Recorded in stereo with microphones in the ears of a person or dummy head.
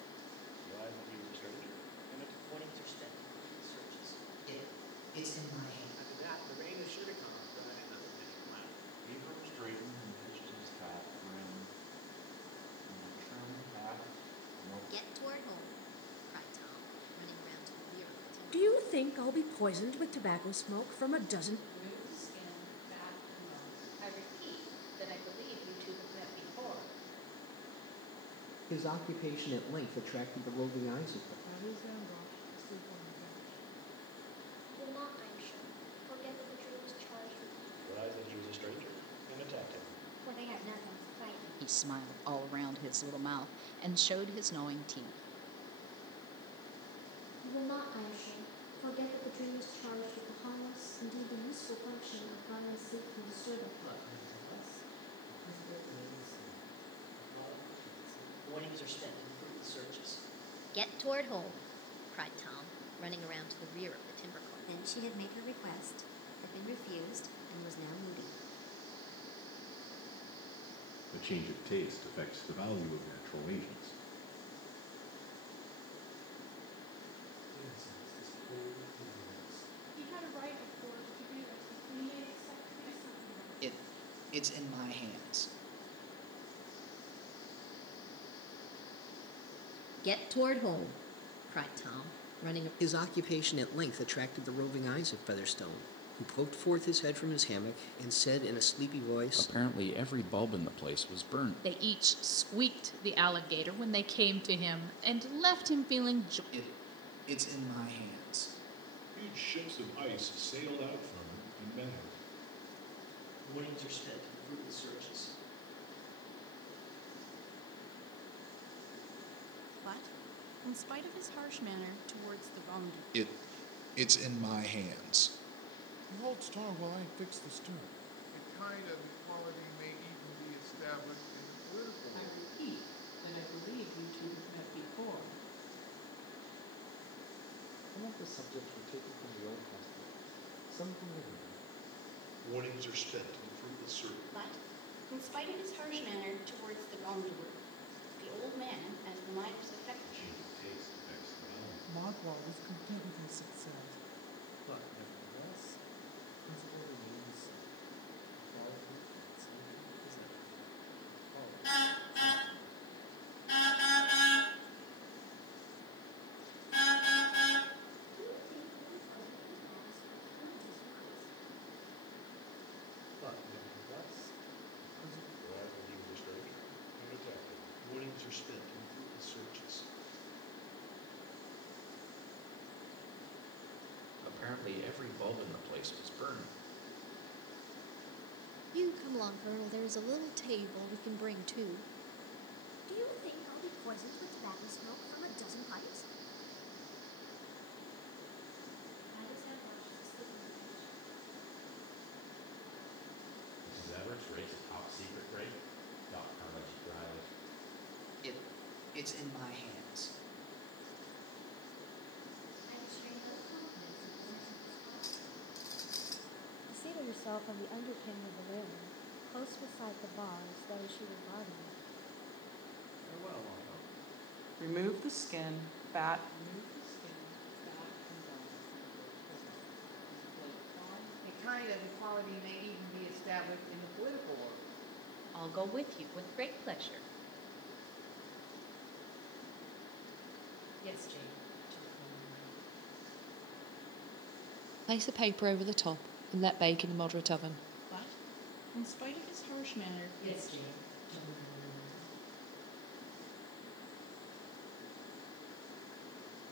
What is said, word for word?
Why have you researched? I went to Poynter Stead. Searches. It, it's in my hand. After that, the rain is sure to come. But I had nothing to come out. Abram straightened and pitched his top brim in the trim half. Get toward home, cried Tom, running around to the rear of the team. Do you think I'll be poisoned with tobacco smoke from a dozen? Bruised skin, fat and bones. I repeat that I believe you two have met before. His occupation at length attracted the roving eyes of them. That is Ambrose, asleep on the bench. You're not, I'm sure. Forget that the jury was charged with you. Realize that he was a stranger and attacked him. Well, they had nothing to fight. He smiled all around his little mouth and showed his knowing teeth. You will not, I am sure, forget that the dream was charged with the harmless, indeed the useful function of guarding sleep from disturbance. Warnings are spent in brutal searches. Get toward home, cried Tom, running around to the rear of the timber car. Then she had made her request, had been refused, and was now moody. A change of taste affects the value of natural agents. He had a right, of course, to do this. He made it something. It, it's in my hands. Get toward home, cried Tom, running up. His occupation at length attracted the roving eyes of Featherstone, who poked forth his head from his hammock and said in a sleepy voice, apparently every bulb in the place was burnt. They each squeaked the alligator when they came to him and left him feeling joy. It, it's in my hands. Huge ships of ice sailed out from him and met him. Warnings are spent in brutal searches. But, in spite of his harsh manner towards the wrongdoer, it, it's in my hands. You hold strong while I fix the stern. A kind of equality may even be established in the political. I repeat that I believe you two have met before. Some of the subjects were taken from the Old Testament, some from the New. Warnings are spent in fruitless search. But, in spite of his harsh manner towards the wrongdoer, the old man, as the mind was affected. Change of taste affects the value. Magua was content with his success, but nevertheless, principle remains equality and safety is everything. But nevertheless, principle. Why will he was a stranger and attacked him? Warnings are spent in fruitless searches. Apparently every bulb in the place was burned. You come along, Colonel. There's a little table we can bring too. Do you think I'll be poisoned with tobacco smoke from a dozen pipes? Missus Everett raised a top secret raid. Doc Carnage dryly. It, it's in my hands. Seated herself on the underpinning of the railing, close beside the bar as though she were guarding it. Farewell, Marco. Remove the skin, fat. Remove the skin, fat, and bones. A kind of equality may even be established in the political order. I'll go with you with great pleasure. Yes, Jane. Place the paper over the top and let bake in a moderate oven. But, in spite of his harsh manner, yes, Jane.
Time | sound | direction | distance
0.6 | a man speaking | 10° left (ahead or behind) | 2.5 m
2.4 | a man speaking | 15° left (ahead or behind) | 5.5 m
4.5 | a man speaking | 65° left (ahead or behind) | 6.5 m
6.0 | a man speaking | 75° right (ahead or behind) | 4 m
9.0 | a man speaking | 10° right (ahead or behind) | 6 m
14.9 | a woman speaking | 70° left (ahead or behind) | 1.5 m
18.5 | a woman speaking | 50° left (ahead or behind) | 0.8 m
21.7 | a woman speaking | 65° left (ahead or behind) | 6.5 m
24.0 | a woman speaking | 15° right (ahead or behind) | 6 m
28.7 | a man speaking | 35° left (ahead or behind) | 1.4 m
31.4 | a woman speaking | 50° left (ahead or behind) | 1.2 m
34.7 | a woman speaking | 5° left (ahead or behind) | 4.5 m
37.8 | a man speaking | 40° right (ahead or behind) | 4 m
40.2 | a woman speaking | 35° right (ahead or behind) | 5 m
41.6 | a woman speaking | 30° right (ahead or behind) | 0.6 m
47.4 | a woman speaking | 75° left (ahead or behind) | 2.5 m
53.8 | a man speaking | 80° left | 9 m
58.4 | a man speaking | 20° left (ahead or behind) | 4.5 m
60.7 | a woman speaking | 5° left (ahead or behind) | 0.9 m
64.7 | a woman speaking | 80° left | 1.7 m
71.1 | a man speaking | 55° left (ahead or behind) | 1.4 m
77.5 | a man speaking | 50° left (ahead or behind) | 4.5 m
80.0 | a woman speaking | 5° right (ahead or behind) | 2.5 m
81.9 | a woman speaking | 15° left (ahead or behind) | 4 m
83.6 | a man speaking | 40° right (ahead or behind) | 1.6 m
90.0 | a woman speaking | 35° left (ahead or behind) | 0.6 m
92.8 | a man speaking | 50° left (ahead or behind) | 0.7 m
99.3 | a man speaking | 20° left (ahead or behind) | 0.6 m
101.6 | a woman speaking | 25° right (ahead or behind) | 0.8 m
106.5 | a man speaking | 80° right | 2.5 m
109.2 | a man speaking | 50° right (ahead or behind) | 4 m
113.5 | a man speaking | 55° left (ahead or behind) | 9.5 m
119.8 | a woman speaking | 80° right | 0.8 m
123.1 | a man speaking | 40° right (ahead or behind) | 1.2 m
126.1 | a man speaking | 35° right (ahead or behind) | 0.8 m
128.3 | a man speaking | 80° left | 1.4 m
132.1 | a woman speaking | 65° left (ahead or behind) | 1.7 m
137.9 | a man speaking | 30° left (ahead or behind) | 1.3 m
142.4 | a man speaking | 40° right (ahead or behind) | 4 m
144.3 | a woman speaking | 10° right (ahead or behind) | 5.5 m
150.0 | a man speaking | 70° left (ahead or behind) | 8 m
151.9 | a woman speaking | 75° right (ahead or behind) | 1.4 m
154.7 | a man speaking | 60° left (ahead or behind) | 1.5 m
161.6 | a car horn | 75° left (ahead or behind) | 9.5 m
168.1 | a woman speaking | 85° left | 7.5 m
173.2 | a man speaking | 20° right (ahead or behind) | 3.5 m
175.3 | a man speaking | 50° left (ahead or behind) | 3.5 m
177.8 | a man speaking | 45° left (ahead or behind) | 2.5 m
184.2 | a man speaking | 70° right (ahead or behind) | 4 m
188.7 | a woman speaking | 70° right (ahead or behind) | 0.7 m
192.9 | a woman speaking | 70° left (ahead or behind) | 1.5 m
199.1 | a woman speaking | 75° left (ahead or behind) | 8.5 m
203.7 | a man speaking | 40° left (ahead or behind) | 3 m
208.2 | a man speaking | centre (ahead or behind) | 3 m
212.7 | a woman speaking | 80° left | 9.5 m
215.0 | a clink | 20° left (ahead or behind) | 0.9 m
216.7 | a woman speaking | 20° left (ahead or behind) | 1.1 m
223.0 | a man speaking | 10° left (ahead or behind) | 2.5 m
224.6 | a woman speaking | 15° right (ahead or behind) | 1.4 m
226.3 | a woman speaking | 30° left (ahead or behind) | 1.7 m
231.2 | a man speaking | 70° right (ahead or behind) | 2 m
235.3 | a woman speaking | 5° right (ahead or behind) | 2 m
240.8 | a woman speaking | 40° left (ahead or behind) | 4.5 m
244.9 | a woman speaking | 30° right (ahead or behind) | 0.6 m
247.9 | a woman speaking | 40° left (ahead or behind) | 2 m
250.2 | a woman speaking | 60° left (ahead or behind) | 10 m